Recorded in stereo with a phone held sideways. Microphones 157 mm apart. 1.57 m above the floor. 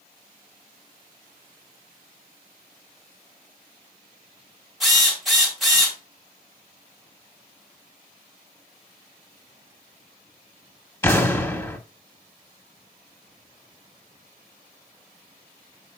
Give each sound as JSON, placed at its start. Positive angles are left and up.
{"t": 4.8, "sound": "a drill", "side_deg": 0, "distance_m": 3.0}
{"t": 11.0, "sound": "an explosion", "side_deg": 15, "distance_m": 1.2}